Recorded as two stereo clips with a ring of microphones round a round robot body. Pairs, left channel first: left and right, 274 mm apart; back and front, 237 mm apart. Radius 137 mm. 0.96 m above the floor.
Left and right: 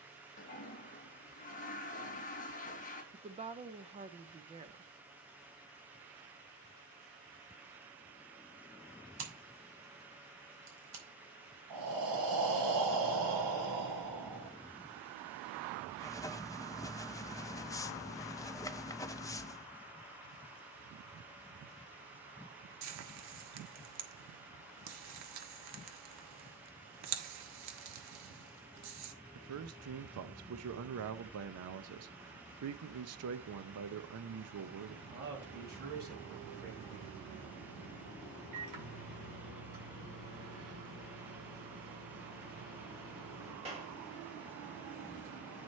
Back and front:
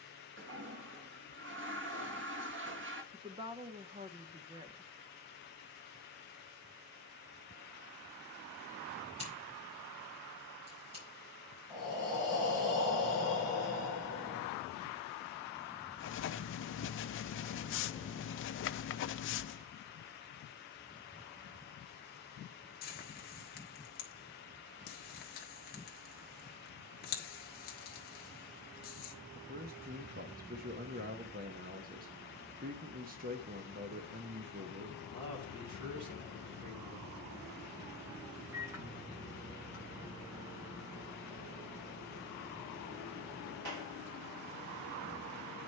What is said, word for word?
But the battle will hardly begin. First dream thoughts, which are unraveled by analysis, frequently strike one by their unusual wording. Love to be true, simple, frequently.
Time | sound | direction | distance
0.4 | a toilet flushing | 30° left | 1.4 m
3.1 | a woman speaking | 45° right | 0.7 m
9.2 | scissors | 70° right | 4.5 m
11.7 | breathing | 80° right | 4 m
16.0 | writing | 165° left | 0.6 m
22.8 | frying | 120° right | 1.5 m
29.4 | a man speaking | 55° right | 0.8 m
35.1 | a man speaking | 35° right | 5.5 m
38.5 | a microwave | 80° right | 6 m
43.6 | a clap | 20° right | 4 m